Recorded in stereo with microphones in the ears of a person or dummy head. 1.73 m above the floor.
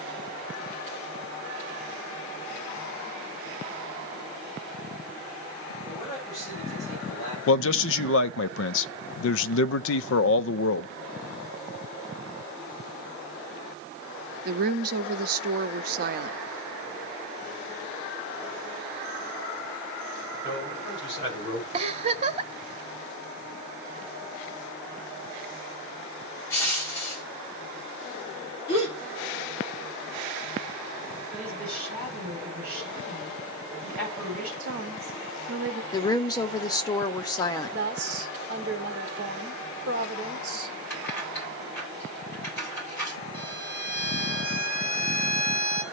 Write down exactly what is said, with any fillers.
Well, just as you like, my prince. There's liberty for all the world. The rooms over the store were silent. No, on the side of the road. The rooms over the store were silent. Thus, under another form, Providence.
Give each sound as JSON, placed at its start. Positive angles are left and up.
{"t": 5.8, "sound": "a man speaking", "side_deg": 15, "distance_m": 9.5}
{"t": 7.5, "sound": "a man speaking", "side_deg": 75, "distance_m": 0.5}
{"t": 14.4, "sound": "a woman speaking", "side_deg": -50, "distance_m": 0.6}
{"t": 20.4, "sound": "a man speaking", "side_deg": 25, "distance_m": 6.5}
{"t": 21.7, "sound": "a giggle", "side_deg": -35, "distance_m": 0.9}
{"t": 26.5, "sound": "crushing", "side_deg": 10, "distance_m": 1.9}
{"t": 28.7, "sound": "a gasp", "side_deg": 30, "distance_m": 8.5}
{"t": 31.3, "sound": "a woman speaking", "side_deg": 5, "distance_m": 9.0}
{"t": 34.6, "sound": "a woman speaking", "side_deg": -70, "distance_m": 1.0}
{"t": 35.9, "sound": "a woman speaking", "side_deg": 20, "distance_m": 0.8}
{"t": 37.7, "sound": "a woman speaking", "side_deg": -65, "distance_m": 2.0}
{"t": 40.9, "sound": "keys jangling", "side_deg": 10, "distance_m": 8.0}
{"t": 43.3, "sound": "a violin", "side_deg": -35, "distance_m": 4.0}